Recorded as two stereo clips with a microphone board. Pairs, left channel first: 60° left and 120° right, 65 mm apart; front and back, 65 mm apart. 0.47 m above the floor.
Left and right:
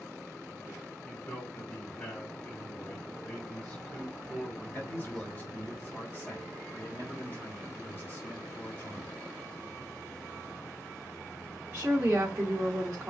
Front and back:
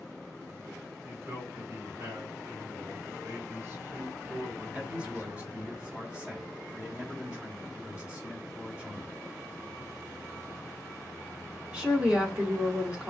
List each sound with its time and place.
1.0 s a man speaking: 135° left, 1.9 m
4.7 s a man speaking: 110° left, 1.9 m
11.7 s a woman speaking: 130° right, 0.9 m